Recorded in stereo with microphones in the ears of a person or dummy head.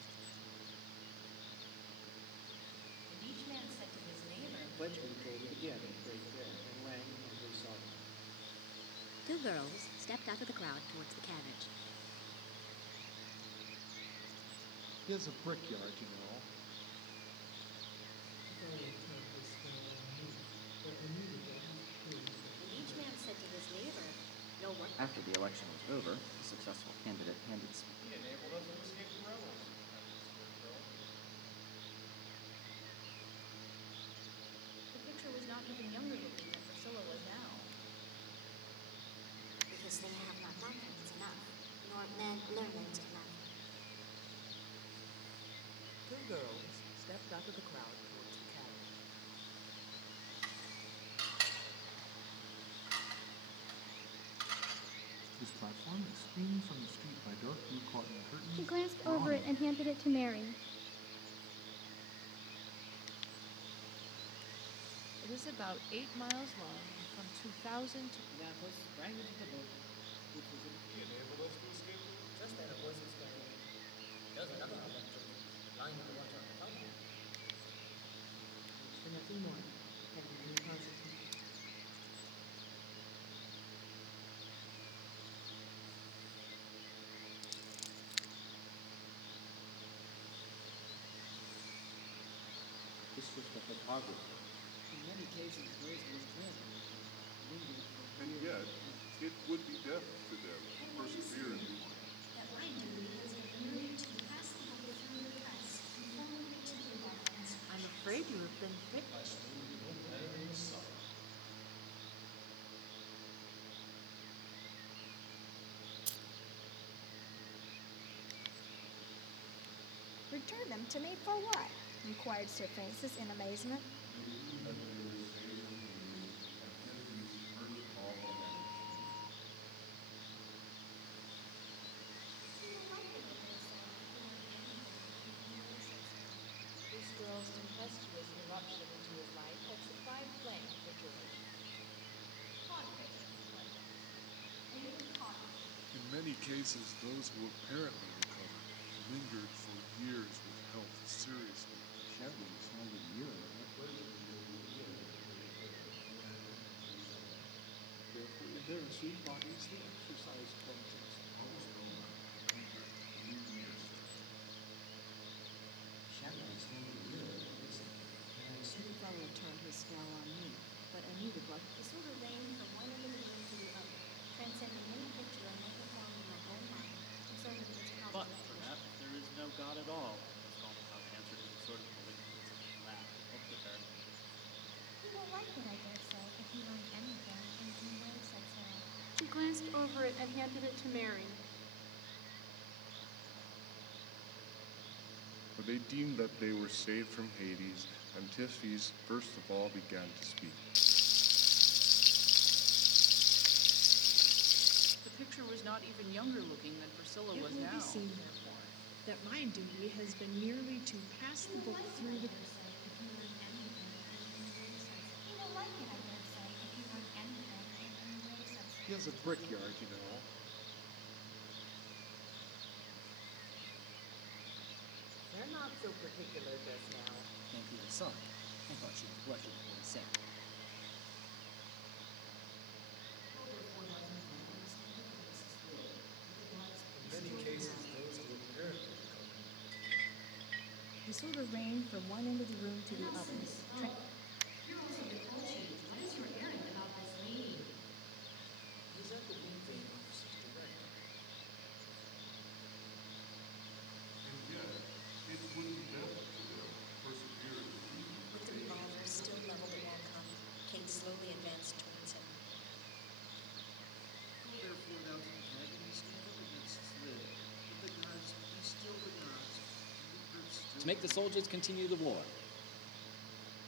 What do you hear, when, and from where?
3.1 s a woman speaking: 65° right (ahead or behind), 7 m
4.8 s a man speaking: 10° right (ahead or behind), 4 m
9.3 s a woman speaking: 50° left (ahead or behind), 0.6 m
15.1 s a man speaking: 35° right (ahead or behind), 1.1 m
18.5 s a woman speaking: 65° left (ahead or behind), 3.5 m
22.6 s a woman speaking: 85° right, 3.5 m
25.0 s a man speaking: 70° right (ahead or behind), 0.8 m
28.0 s a man speaking: centre (ahead or behind), 8 m
34.9 s a woman speaking: 65° right (ahead or behind), 2.5 m
39.7 s a woman speaking: 75° right (ahead or behind), 3 m
46.1 s a woman speaking: 50° right (ahead or behind), 1.1 m
50.4 s dishes clattering: 80° right, 4 m
55.4 s a man speaking: 45° right (ahead or behind), 1.5 m
58.5 s a woman speaking: centre (ahead or behind), 0.6 m
65.2 s a woman speaking: 5° right (ahead or behind), 0.7 m
68.3 s a man speaking: 10° right (ahead or behind), 2.5 m
70.9 s a man speaking: 45° left (ahead or behind), 3.5 m
72.3 s a man speaking: 30° left (ahead or behind), 5.5 m
78.7 s a woman speaking: 45° left (ahead or behind), 2 m
81.3 s chewing: 50° right (ahead or behind), 1.9 m
87.4 s scissors: centre (ahead or behind), 1.9 m
93.2 s a man speaking: 30° left (ahead or behind), 1.8 m
94.9 s a man speaking: 35° right (ahead or behind), 1.8 m
98.2 s a man speaking: 75° right (ahead or behind), 2.5 m
100.8 s a woman speaking: 30° left (ahead or behind), 8 m
107.7 s a woman speaking: 75° right (ahead or behind), 1.2 m
109.1 s a man speaking: 40° right (ahead or behind), 6 m
116.1 s keys jangling: 30° right (ahead or behind), 0.6 m
120.3 s a woman speaking: 20° left (ahead or behind), 1.1 m
124.0 s a man speaking: 75° right (ahead or behind), 8 m
128.2 s a flute: 60° left (ahead or behind), 0.5 m
132.6 s a woman speaking: 80° right, 6.5 m
136.9 s a woman speaking: 30° right (ahead or behind), 5 m
142.7 s a woman speaking: 20° left (ahead or behind), 9 m
145.9 s a man speaking: 80° right, 0.7 m
152.0 s a man speaking: 15° left (ahead or behind), 1.5 m
153.8 s a man speaking: 20° left (ahead or behind), 7 m
158.1 s a man speaking: 25° left (ahead or behind), 2 m
161.3 s a man speaking: 55° left (ahead or behind), 4 m
166.0 s a man speaking: 30° left (ahead or behind), 7.5 m
168.9 s a woman speaking: 45° right (ahead or behind), 2 m
171.8 s a woman speaking: 70° right (ahead or behind), 3.5 m
178.1 s a man speaking: 5° right (ahead or behind), 2 m
185.0 s a woman speaking: 50° right (ahead or behind), 1.5 m
189.2 s a woman speaking: 55° right (ahead or behind), 0.9 m
195.6 s a man speaking: 65° right (ahead or behind), 0.9 m
200.8 s frying: 50° left (ahead or behind), 1.2 m
205.1 s a woman speaking: 70° right (ahead or behind), 0.9 m
207.3 s a woman speaking: 55° right (ahead or behind), 1.6 m
211.4 s a woman speaking: 50° left (ahead or behind), 8.5 m
215.2 s a woman speaking: 5° right (ahead or behind), 7.5 m
218.9 s a man speaking: 60° right (ahead or behind), 2 m
225.3 s a woman speaking: 65° right (ahead or behind), 1.6 m
227.5 s a man speaking: 90° right, 1.0 m
233.3 s a man speaking: 65° right (ahead or behind), 9 m
236.9 s a man speaking: 85° right, 6.5 m
239.7 s a clink: 80° right, 1.5 m
241.1 s a woman speaking: 15° left (ahead or behind), 1.2 m
242.9 s a woman speaking: 55° left (ahead or behind), 5.5 m
248.9 s a man speaking: 25° left (ahead or behind), 5 m
254.2 s a man speaking: 65° right (ahead or behind), 4.5 m
258.3 s a woman speaking: 50° left (ahead or behind), 3 m
264.4 s a man speaking: 65° left (ahead or behind), 3 m
270.8 s a man speaking: 45° left (ahead or behind), 0.8 m